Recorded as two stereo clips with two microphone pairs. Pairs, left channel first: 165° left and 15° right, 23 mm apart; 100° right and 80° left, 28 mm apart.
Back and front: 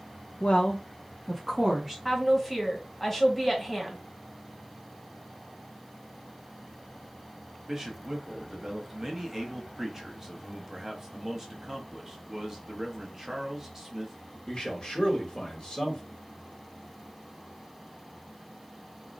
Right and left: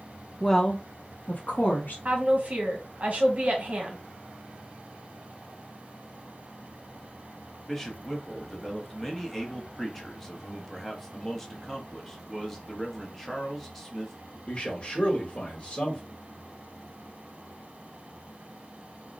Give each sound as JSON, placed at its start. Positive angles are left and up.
{"t": 0.4, "sound": "a woman speaking", "azimuth_deg": 180, "distance_m": 0.5}
{"t": 2.0, "sound": "a woman speaking", "azimuth_deg": 85, "distance_m": 1.1}
{"t": 7.7, "sound": "a man speaking", "azimuth_deg": -35, "distance_m": 0.8}
{"t": 14.5, "sound": "a man speaking", "azimuth_deg": -150, "distance_m": 1.2}